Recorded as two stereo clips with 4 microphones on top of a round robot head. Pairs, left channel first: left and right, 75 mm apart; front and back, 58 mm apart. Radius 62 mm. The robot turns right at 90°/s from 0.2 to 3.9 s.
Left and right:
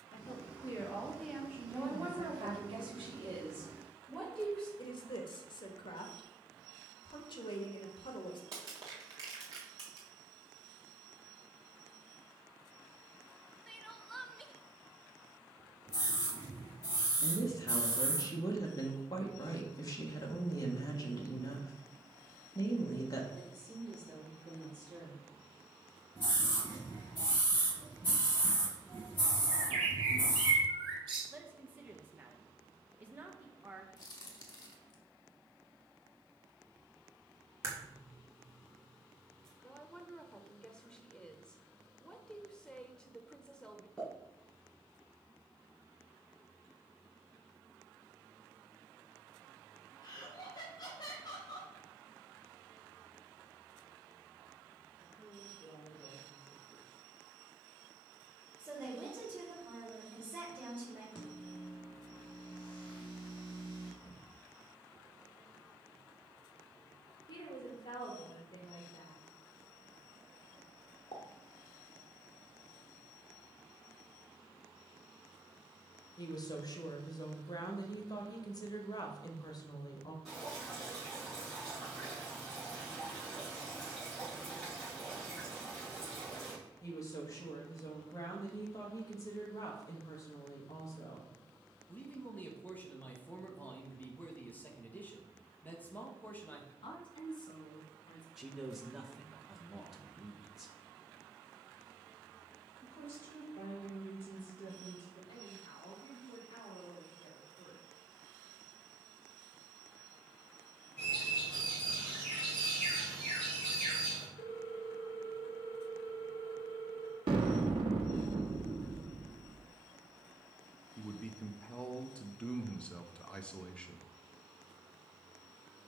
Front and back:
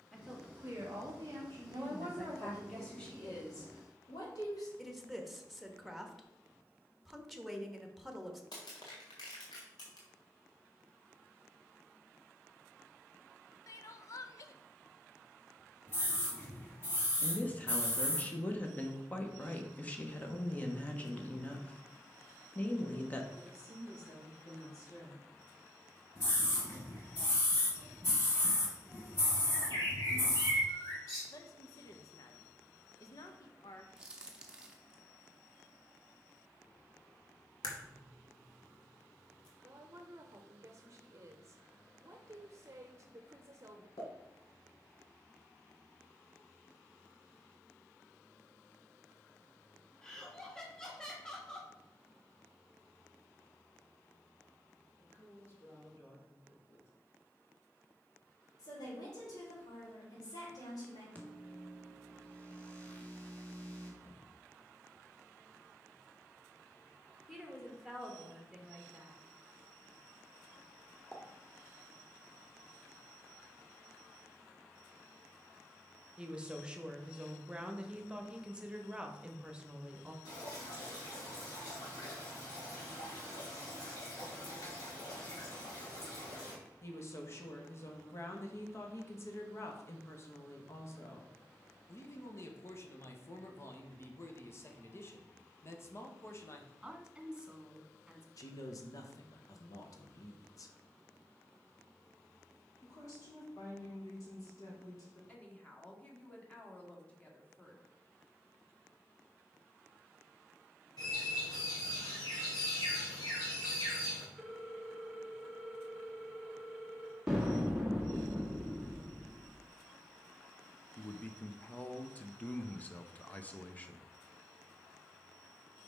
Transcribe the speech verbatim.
I felt queer all of the afternoon. No, I wonder if I can guess who she is. What do you... It is this, said Kraft, punctuating in a puddle of... They don't love me. In this, however, she would have been quite right if she had only imagined enough. Namely, that... It seemed as though it had been understood. Let's consider this matter. Is not the art... Well, I wonder if I can guess who she is. What do you say to the Princess Elvira? So they went into the parlor and sat down to make Peter was infallible in a thing like that. He was so sure of his own ground that he thought he considered Ralph impersonally awful. He was so sure of his own ground that he thought he considered Ralph impersonally also. Leaving only a portion of my former volume to be worthy of second edition, that small portion I... Art and soul and... She knows nothing of what it means. The question of finding reasons definitely to... Anyhow, I'll give you an hour alone together first. He would be compelled to doom himself to isolation.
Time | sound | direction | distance
0.1 | a woman speaking | 85° left | 2.5 m
1.7 | a woman speaking | 170° left | 2.5 m
4.8 | a woman speaking | 90° left | 1.3 m
8.5 | crushing | 35° right | 1.5 m
13.7 | crying | 5° left | 0.5 m
15.9 | a scream | 35° left | 2.5 m
17.2 | a woman speaking | 60° left | 1.2 m
23.3 | a woman speaking | straight ahead | 3 m
26.1 | a scream | 20° left | 3.5 m
29.5 | a bird | 50° right | 1.8 m
31.3 | a man speaking | 25° right | 0.9 m
34.0 | a crack | 110° left | 0.8 m
37.6 | a crack | 25° right | 0.9 m
39.6 | a woman speaking | 165° left | 0.8 m
44.0 | a pop | 5° left | 2.5 m
50.0 | laughter | 75° left | 1.0 m
55.0 | a woman speaking | 40° left | 3.5 m
58.6 | a woman speaking | 20° right | 3.5 m
61.1 | a microwave | 65° left | 1.5 m
64.0 | a cupboard door | 40° left | 3.5 m
67.3 | a woman speaking | 85° left | 1.5 m
71.1 | a pop | 80° left | 1.2 m
76.2 | a woman speaking | 105° left | 1.1 m
80.2 | dripping | straight ahead | 3.5 m
86.8 | a woman speaking | 40° left | 1.5 m
91.9 | a man speaking | 25° left | 1.2 m
96.8 | a woman speaking | 100° left | 1.8 m
98.4 | a man speaking | 5° right | 1.0 m
102.8 | a woman speaking | 20° left | 3.5 m
105.3 | a woman speaking | 65° left | 2 m
111.0 | a bird | 5° left | 2.5 m
114.4 | a ringtone | 80° left | 1.7 m
117.3 | an explosion | 95° right | 1.1 m
121.0 | a man speaking | 30° left | 0.6 m